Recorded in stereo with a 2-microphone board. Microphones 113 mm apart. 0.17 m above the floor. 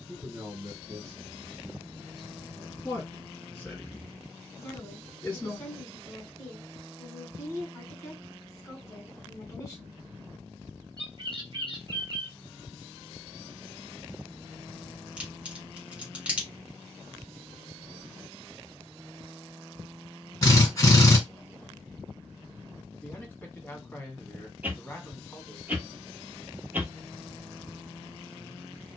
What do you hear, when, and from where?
0.1 s a man speaking: 20° right (ahead or behind), 1.1 m; by 2.7 s 35° right (ahead or behind), 1.7 m
2.8 s a man speaking: 20° left (ahead or behind), 1.9 m
4.6 s a woman speaking: 30° left (ahead or behind), 1.5 m
11.0 s a bird: 45° right (ahead or behind), 0.8 m
15.2 s a crack: 10° right (ahead or behind), 1.5 m
20.4 s a drill: 30° left (ahead or behind), 1.7 m
22.9 s a man speaking: 20° left (ahead or behind), 1.0 m
24.6 s a whoosh: 15° right (ahead or behind), 0.9 m